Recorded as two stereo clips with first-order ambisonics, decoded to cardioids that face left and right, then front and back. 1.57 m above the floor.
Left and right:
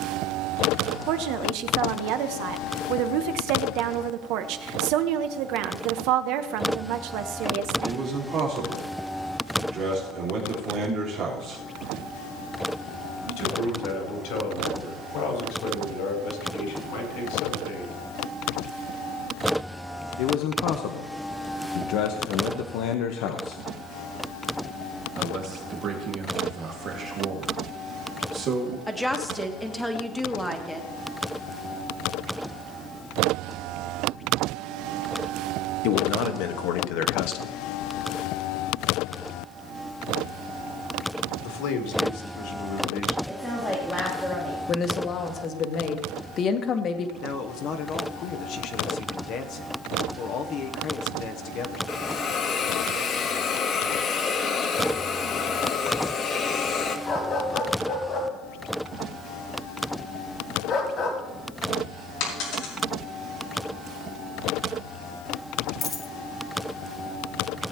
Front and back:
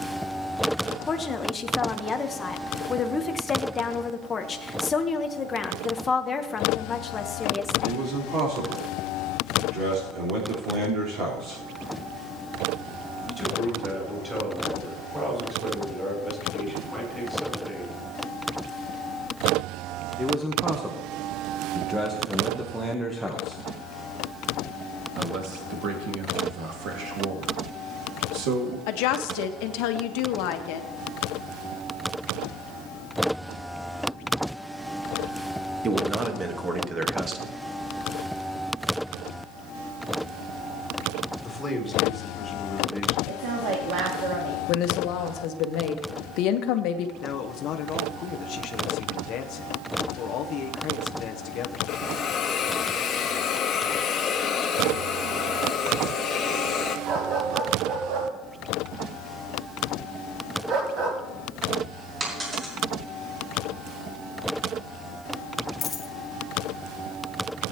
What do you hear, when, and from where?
1.1 s a woman speaking: 70° right, 1.1 m
7.8 s a man speaking: 150° right, 4 m
13.2 s a man speaking: 95° left, 4.5 m
20.2 s a man speaking: 90° left, 1.0 m
25.1 s a man speaking: 145° right, 2 m
28.9 s a woman speaking: straight ahead, 1.3 m
35.8 s a man speaking: 105° left, 1.4 m
41.4 s a man speaking: 80° left, 2.5 m
43.3 s a woman speaking: straight behind, 2.5 m
44.7 s a woman speaking: 30° left, 1.2 m
47.2 s a man speaking: 40° left, 0.8 m
51.9 s a hiss: 45° left, 1.2 m
57.1 s a dog barking: 145° left, 3 m
62.2 s a dropped coin: 110° left, 4.5 m
65.8 s a dropped coin: 55° left, 1.4 m